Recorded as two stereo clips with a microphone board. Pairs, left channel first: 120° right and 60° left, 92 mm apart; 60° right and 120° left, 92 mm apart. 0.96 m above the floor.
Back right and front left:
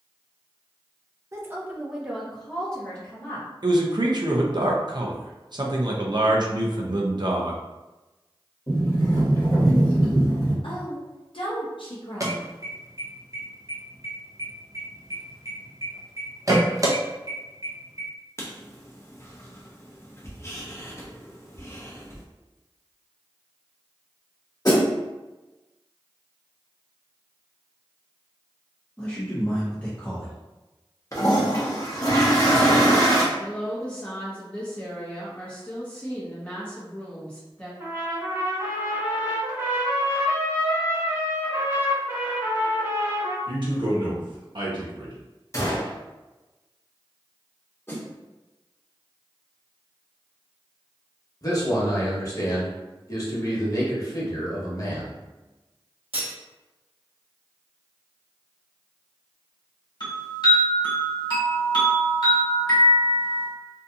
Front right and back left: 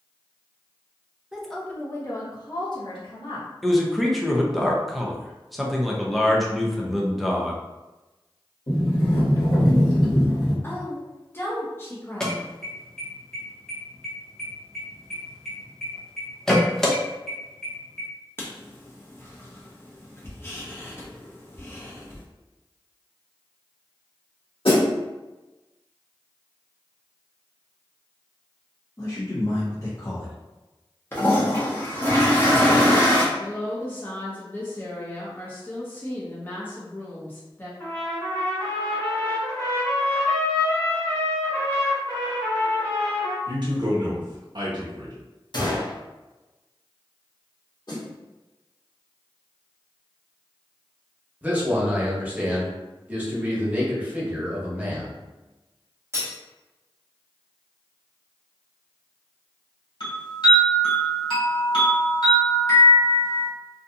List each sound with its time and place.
1.3 s a woman speaking: 45° left, 0.6 m; by 3.5 s 50° right, 1.4 m
3.6 s a man speaking: 30° left, 0.5 m
8.7 s a sliding door: 75° right, 1.7 m
10.6 s a woman speaking: 125° right, 0.6 m
12.2 s an alarm: 20° left, 0.6 m
18.4 s writing: 100° right, 0.7 m
24.6 s a snare drum: 70° right, 1.5 m
29.0 s a man speaking: 60° right, 0.7 m
31.1 s a toilet flushing: 110° right, 0.8 m
33.4 s a woman speaking: 75° right, 0.7 m
37.8 s a trumpet: 5° left, 1.8 m
43.5 s a man speaking: 90° left, 1.1 m
45.5 s a gunshot: 70° right, 0.8 m
47.9 s a snare drum: 65° right, 1.4 m
51.4 s a man speaking: 165° right, 0.9 m
56.1 s cutlery clinking: 60° left, 1.1 m
60.0 s a chime: 85° right, 1.2 m